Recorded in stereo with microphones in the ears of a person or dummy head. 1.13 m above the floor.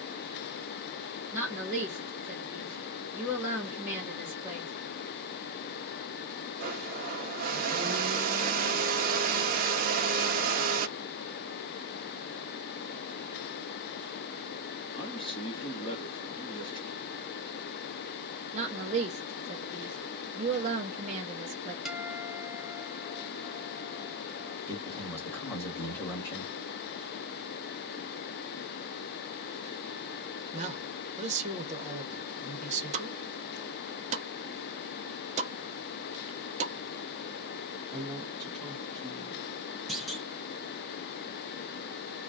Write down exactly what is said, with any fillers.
Not in the least, said Peach. You alone command in this place. I received a letter from you yesterday. Not in the least, said Peach. You alone command in this place. What was the cause of the interruption? Now, let us hear what they're all about. Will you be super? I want to talk to you.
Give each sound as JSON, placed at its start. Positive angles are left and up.
{"t": 1.3, "sound": "a woman speaking", "side_deg": -5, "distance_m": 1.9}
{"t": 6.6, "sound": "a blender", "side_deg": -45, "distance_m": 0.7}
{"t": 14.9, "sound": "a man speaking", "side_deg": 25, "distance_m": 1.4}
{"t": 18.5, "sound": "a woman speaking", "side_deg": -35, "distance_m": 0.5}
{"t": 21.9, "sound": "a guitar", "side_deg": 0, "distance_m": 0.6}
{"t": 24.7, "sound": "a man speaking", "side_deg": 15, "distance_m": 1.8}
{"t": 30.5, "sound": "a man speaking", "side_deg": -35, "distance_m": 0.8}
{"t": 32.9, "sound": "a pop", "side_deg": -35, "distance_m": 0.6}
{"t": 37.9, "sound": "a woman speaking", "side_deg": -20, "distance_m": 1.5}
{"t": 39.9, "sound": "a clunk", "side_deg": 0, "distance_m": 0.9}